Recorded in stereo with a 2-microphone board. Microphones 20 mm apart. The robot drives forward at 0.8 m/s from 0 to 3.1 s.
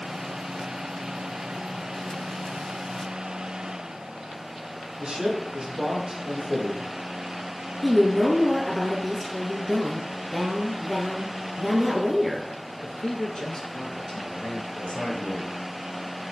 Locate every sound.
5.0 s a man speaking: 55° right (ahead or behind), 4 m
7.8 s a woman speaking: 5° right (ahead or behind), 1.3 m
12.8 s a man speaking: 45° left (ahead or behind), 1.6 m
14.9 s a man speaking: 65° left (ahead or behind), 2.5 m